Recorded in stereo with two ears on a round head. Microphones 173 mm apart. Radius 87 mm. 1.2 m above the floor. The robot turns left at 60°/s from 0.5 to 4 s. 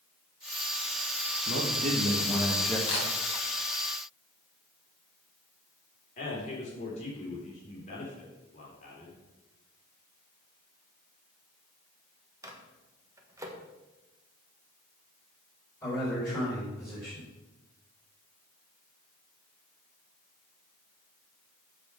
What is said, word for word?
Most did make one abstract. And hit us more deeply with each new benefit, Blount added. A rather trying position.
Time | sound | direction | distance
1.5 | a man speaking | 115° right | 1.4 m
2.9 | a camera shutter | 60° left (ahead or behind) | 4 m
6.2 | a man speaking | 35° left (ahead or behind) | 3.5 m
12.4 | a microwave | 15° right (ahead or behind) | 1.1 m
15.8 | a man speaking | 15° left (ahead or behind) | 4.5 m